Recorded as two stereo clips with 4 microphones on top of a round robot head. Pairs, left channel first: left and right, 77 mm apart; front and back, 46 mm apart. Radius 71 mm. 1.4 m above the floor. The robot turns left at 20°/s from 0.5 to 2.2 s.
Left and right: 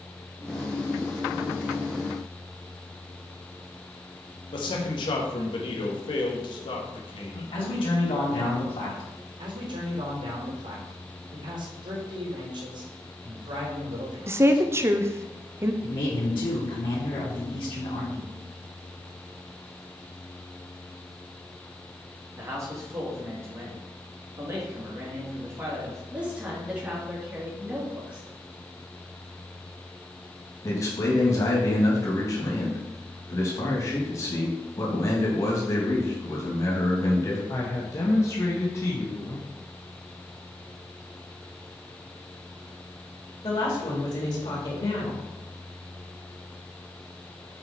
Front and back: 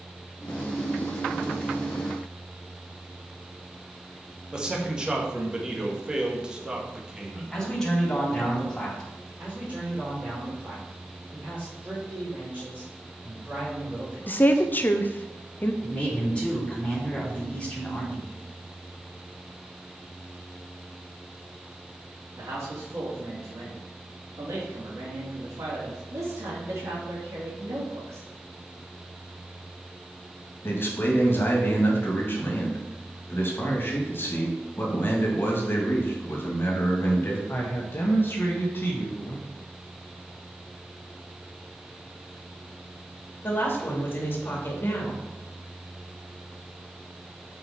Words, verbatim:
A second shot from Benito failed to stop the Cayman. As we journeyed on down the Platte, as we journeyed on down the Platte, we passed thrifty ranches and thriving little towns. To say the truth, it made him too commander of the Eastern Army. The house was full from end to end. A latecomer ran in from the twilight. This time the traveler carried no books. They displayed anxiety enough to reach land, but as far as she could see, what land it was they reached was a matter of indifference. I have demonstrated to you. The last one was in his pocket now.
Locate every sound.
4.5 s a man speaking: 105° left, 1.7 m
7.5 s a man speaking: 75° left, 3.5 m
9.4 s a man speaking: 115° right, 3.5 m
14.3 s a woman speaking: 40° right, 0.5 m
15.8 s a man speaking: 65° left, 3 m
22.4 s a man speaking: 145° right, 1.9 m
26.1 s a woman speaking: 165° right, 3 m
30.6 s a man speaking: 35° left, 2.5 m
37.5 s a man speaking: 35° left, 1.3 m
43.4 s a woman speaking: 45° left, 2.5 m